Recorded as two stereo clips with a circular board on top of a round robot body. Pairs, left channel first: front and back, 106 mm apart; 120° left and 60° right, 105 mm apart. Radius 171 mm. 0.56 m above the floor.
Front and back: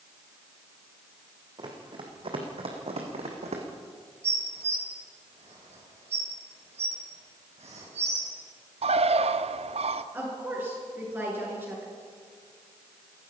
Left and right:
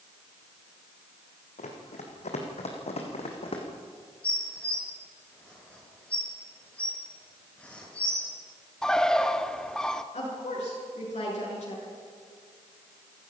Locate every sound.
1.6 s running footsteps: 130° left, 3.5 m; by 3.6 s 155° left, 3 m
4.2 s dishes clattering: 160° right, 6 m
8.8 s a bird: 155° right, 0.8 m
10.1 s a woman speaking: 110° left, 9.5 m